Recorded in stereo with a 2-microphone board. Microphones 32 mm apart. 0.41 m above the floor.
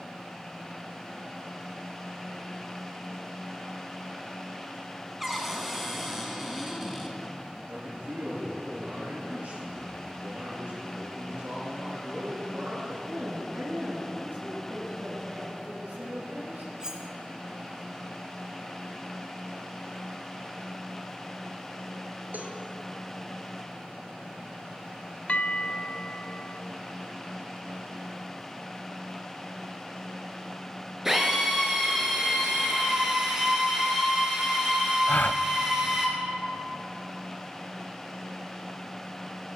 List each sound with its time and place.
5.2 s a cupboard door: 5° right (ahead or behind), 3.5 m
7.7 s a man speaking: 65° right (ahead or behind), 8.5 m
13.1 s a woman speaking: 75° right (ahead or behind), 5 m
16.8 s cutlery clinking: 25° right (ahead or behind), 2.5 m
22.3 s a cowbell: 70° right (ahead or behind), 3 m
25.3 s a bell: 40° left (ahead or behind), 0.6 m
31.1 s a drill: 10° right (ahead or behind), 5.5 m
35.1 s a gasp: 70° left (ahead or behind), 0.7 m